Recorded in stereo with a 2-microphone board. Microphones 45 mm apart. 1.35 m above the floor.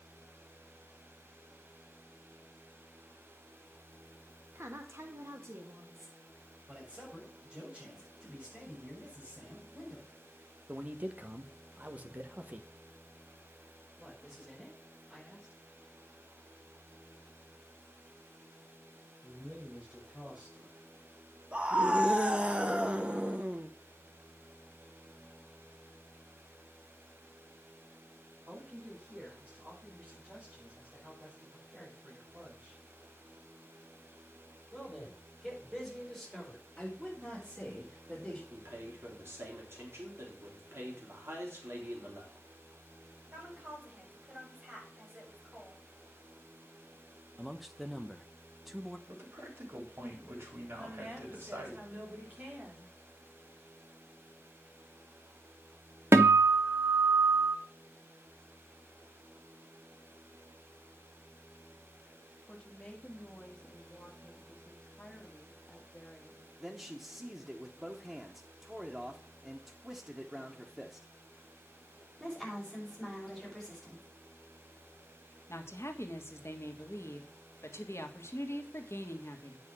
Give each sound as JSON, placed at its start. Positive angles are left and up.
{"t": 4.5, "sound": "a woman speaking", "side_deg": -85, "distance_m": 1.6}
{"t": 6.7, "sound": "a man speaking", "side_deg": -25, "distance_m": 6.5}
{"t": 10.7, "sound": "a man speaking", "side_deg": -35, "distance_m": 1.4}
{"t": 14.0, "sound": "a woman speaking", "side_deg": -15, "distance_m": 5.5}
{"t": 19.2, "sound": "a man speaking", "side_deg": -25, "distance_m": 6.5}
{"t": 21.5, "sound": "a scream", "side_deg": -25, "distance_m": 1.1}
{"t": 28.5, "sound": "a man speaking", "side_deg": -40, "distance_m": 6.0}
{"t": 34.7, "sound": "a man speaking", "side_deg": 0, "distance_m": 4.5}
{"t": 36.8, "sound": "a man speaking", "side_deg": 0, "distance_m": 3.5}
{"t": 38.5, "sound": "a man speaking", "side_deg": -70, "distance_m": 3.5}
{"t": 43.3, "sound": "a woman speaking", "side_deg": -40, "distance_m": 6.5}
{"t": 47.4, "sound": "a man speaking", "side_deg": -5, "distance_m": 0.8}
{"t": 49.1, "sound": "a man speaking", "side_deg": -70, "distance_m": 3.5}
{"t": 50.8, "sound": "a woman speaking", "side_deg": -40, "distance_m": 4.5}
{"t": 56.1, "sound": "a guitar", "side_deg": -75, "distance_m": 0.8}
{"t": 62.5, "sound": "a woman speaking", "side_deg": 20, "distance_m": 2.5}
{"t": 66.6, "sound": "a man speaking", "side_deg": -15, "distance_m": 1.1}
{"t": 72.2, "sound": "a woman speaking", "side_deg": -5, "distance_m": 5.5}
{"t": 75.5, "sound": "a woman speaking", "side_deg": 85, "distance_m": 1.6}